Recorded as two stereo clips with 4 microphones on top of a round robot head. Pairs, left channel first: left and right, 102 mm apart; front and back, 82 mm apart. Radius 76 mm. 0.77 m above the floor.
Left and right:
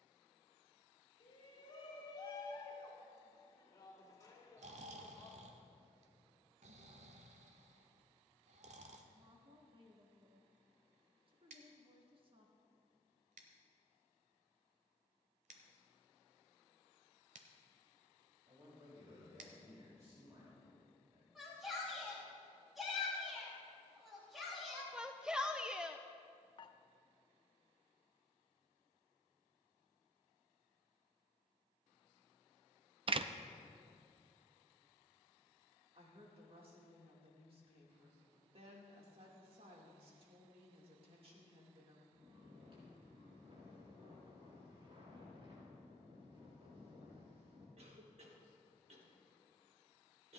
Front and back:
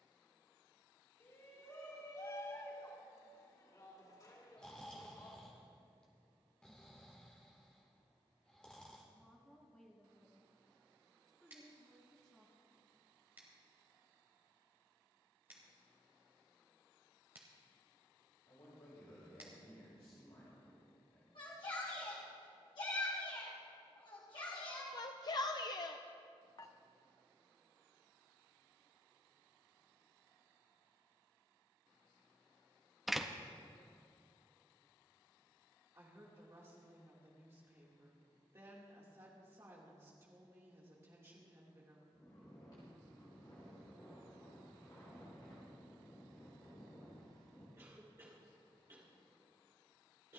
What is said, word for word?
Tomato bayılırım. Bu direkt böyle çok. I wouldn't let you go to bed either. You see my opinion. I... We'll kill you! Get out here! We'll kill you! We'll kill you! I heard the rustling of the newspaper. Then a sudden silence told me his attention had been arrested.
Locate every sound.
1.2 s a shout: 55° left, 2.5 m; by 5.4 s 35° left, 4.5 m
4.6 s snoring: 80° right, 0.9 m
9.1 s a woman speaking: 80° right, 1.8 m
11.5 s scissors: 100° right, 1.1 m
18.5 s a man speaking: 35° right, 4.5 m
21.4 s a shout: straight ahead, 3 m
24.9 s a shout: 10° right, 0.6 m
26.6 s dishes clattering: 45° left, 0.8 m
33.1 s a door slam: 90° right, 0.5 m
35.9 s a woman speaking: 120° right, 3 m
42.1 s snoring: 55° right, 5.5 m
47.8 s a cough: 110° right, 3 m